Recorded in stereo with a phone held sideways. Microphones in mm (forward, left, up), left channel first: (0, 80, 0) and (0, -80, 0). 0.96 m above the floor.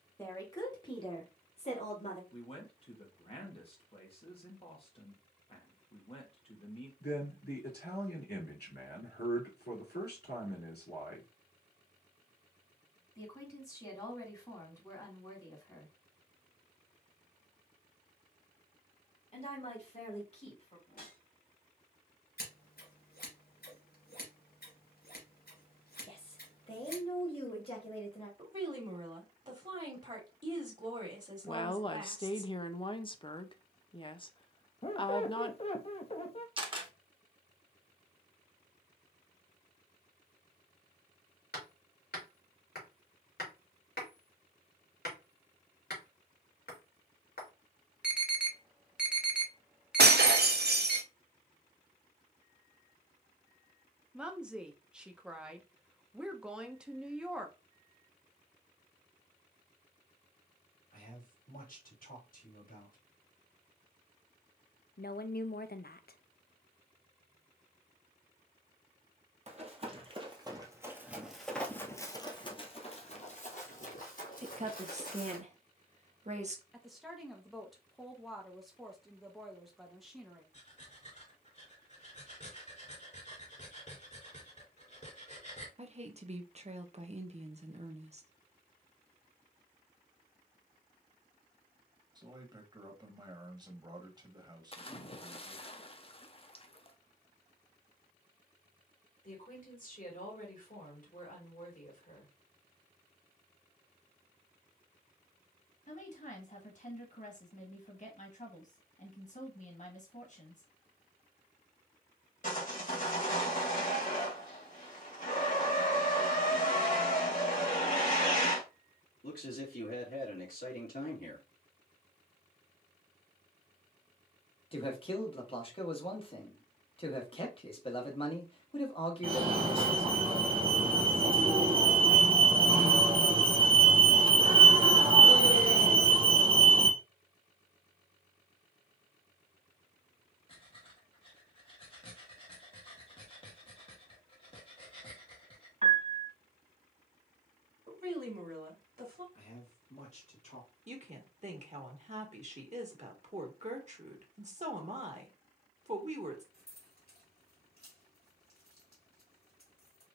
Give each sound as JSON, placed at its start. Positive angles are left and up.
{"t": 0.2, "sound": "a woman speaking", "side_deg": 15, "distance_m": 1.6}
{"t": 2.3, "sound": "a man speaking", "side_deg": 35, "distance_m": 1.2}
{"t": 7.0, "sound": "a man speaking", "side_deg": 80, "distance_m": 2.5}
{"t": 13.2, "sound": "a woman speaking", "side_deg": 20, "distance_m": 2.0}
{"t": 19.3, "sound": "a woman speaking", "side_deg": 40, "distance_m": 2.5}
{"t": 20.9, "sound": "a whoosh", "side_deg": 60, "distance_m": 2.0}
{"t": 22.4, "sound": "scissors", "side_deg": 70, "distance_m": 2.5}
{"t": 26.1, "sound": "a woman speaking", "side_deg": 35, "distance_m": 2.0}
{"t": 28.4, "sound": "a woman speaking", "side_deg": -40, "distance_m": 1.6}
{"t": 31.4, "sound": "a woman speaking", "side_deg": 30, "distance_m": 0.5}
{"t": 34.8, "sound": "a squeak", "side_deg": 40, "distance_m": 0.6}
{"t": 36.6, "sound": "a camera shutter", "side_deg": -30, "distance_m": 1.1}
{"t": 41.5, "sound": "hammering", "side_deg": 80, "distance_m": 2.5}
{"t": 48.0, "sound": "an alarm", "side_deg": -5, "distance_m": 1.1}
{"t": 50.0, "sound": "breaking glass", "side_deg": -80, "distance_m": 0.5}
{"t": 54.1, "sound": "a woman speaking", "side_deg": -5, "distance_m": 0.7}
{"t": 60.9, "sound": "a man speaking", "side_deg": 60, "distance_m": 3.0}
{"t": 65.0, "sound": "a woman speaking", "side_deg": 70, "distance_m": 0.5}
{"t": 69.5, "sound": "running footsteps", "side_deg": -45, "distance_m": 1.4}
{"t": 74.4, "sound": "a woman speaking", "side_deg": -45, "distance_m": 1.0}
{"t": 76.7, "sound": "a woman speaking", "side_deg": 0, "distance_m": 1.0}
{"t": 80.5, "sound": "breathing", "side_deg": 45, "distance_m": 3.0}
{"t": 85.8, "sound": "a woman speaking", "side_deg": -40, "distance_m": 0.7}
{"t": 92.2, "sound": "a man speaking", "side_deg": -25, "distance_m": 1.3}
{"t": 94.7, "sound": "a splash", "side_deg": 35, "distance_m": 0.6}
{"t": 99.2, "sound": "a woman speaking", "side_deg": 55, "distance_m": 3.0}
{"t": 105.9, "sound": "a woman speaking", "side_deg": 50, "distance_m": 1.3}
{"t": 112.4, "sound": "sawing", "side_deg": 55, "distance_m": 2.5}
{"t": 119.2, "sound": "a man speaking", "side_deg": 60, "distance_m": 2.5}
{"t": 124.7, "sound": "a man speaking", "side_deg": 35, "distance_m": 1.4}
{"t": 129.2, "sound": "a fire alarm", "side_deg": -35, "distance_m": 1.4}
{"t": 140.5, "sound": "breathing", "side_deg": 35, "distance_m": 1.7}
{"t": 145.8, "sound": "a piano", "side_deg": -40, "distance_m": 1.8}
{"t": 147.9, "sound": "a woman speaking", "side_deg": -65, "distance_m": 2.0}
{"t": 149.3, "sound": "a man speaking", "side_deg": 45, "distance_m": 1.7}
{"t": 150.9, "sound": "a woman speaking", "side_deg": -45, "distance_m": 1.5}
{"t": 156.5, "sound": "keys jangling", "side_deg": 75, "distance_m": 2.5}